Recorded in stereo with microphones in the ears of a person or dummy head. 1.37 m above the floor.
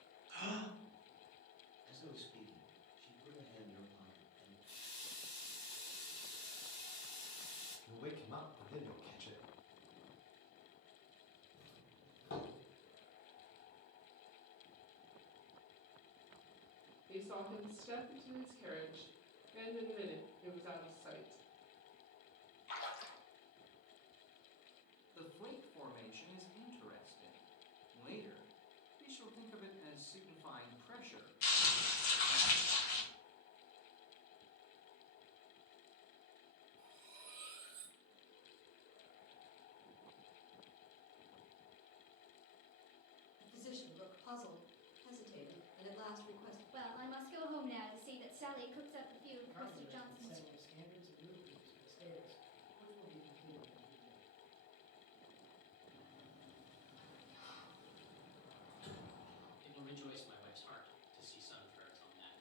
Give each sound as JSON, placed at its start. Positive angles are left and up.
{"t": 0.3, "sound": "a gasp", "side_deg": -55, "distance_m": 1.5}
{"t": 1.9, "sound": "a man speaking", "side_deg": 5, "distance_m": 1.7}
{"t": 4.6, "sound": "a running tap", "side_deg": 30, "distance_m": 0.6}
{"t": 7.9, "sound": "a man speaking", "side_deg": 45, "distance_m": 1.7}
{"t": 11.6, "sound": "a doorbell", "side_deg": 50, "distance_m": 1.7}
{"t": 17.1, "sound": "a woman speaking", "side_deg": -5, "distance_m": 0.7}
{"t": 22.7, "sound": "a splash", "side_deg": 45, "distance_m": 0.6}
{"t": 25.1, "sound": "a man speaking", "side_deg": 5, "distance_m": 0.6}
{"t": 31.4, "sound": "crumpling", "side_deg": 50, "distance_m": 0.9}
{"t": 36.8, "sound": "cutlery clinking", "side_deg": -50, "distance_m": 1.2}
{"t": 43.4, "sound": "a woman speaking", "side_deg": 75, "distance_m": 0.8}
{"t": 46.7, "sound": "a woman speaking", "side_deg": -40, "distance_m": 0.7}
{"t": 49.4, "sound": "a man speaking", "side_deg": -5, "distance_m": 1.4}
{"t": 55.9, "sound": "a sliding door", "side_deg": 45, "distance_m": 0.6}
{"t": 59.6, "sound": "a man speaking", "side_deg": 60, "distance_m": 1.2}